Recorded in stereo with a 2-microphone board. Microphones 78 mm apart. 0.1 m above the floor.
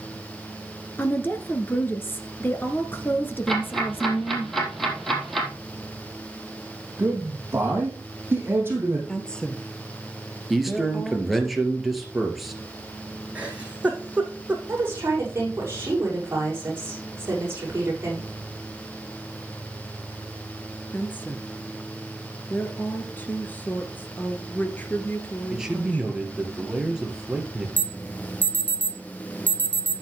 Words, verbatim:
On the death of Brutus, they all clothed themselves in mourning. Goodbye? He answered in an answer. Eastern Convention dispersed. Let us try to think what she would advise us, said Mister Peterkin. Answer. There are two sorts of retributory. It should be noted that the layers of flake nickel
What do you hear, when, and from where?
1.0 s a woman speaking: 30° left (ahead or behind), 1.2 m
3.5 s ticking: 5° left (ahead or behind), 4 m
7.0 s a man speaking: 30° right (ahead or behind), 4 m
9.1 s a woman speaking: 10° left (ahead or behind), 1.7 m
10.5 s a man speaking: centre (ahead or behind), 2.5 m
13.3 s a giggle: 15° right (ahead or behind), 2.5 m
14.7 s a woman speaking: 30° right (ahead or behind), 8 m
20.9 s a woman speaking: 25° left (ahead or behind), 1.6 m
25.5 s a man speaking: 10° right (ahead or behind), 2.5 m
27.8 s an alarm: 25° left (ahead or behind), 1.3 m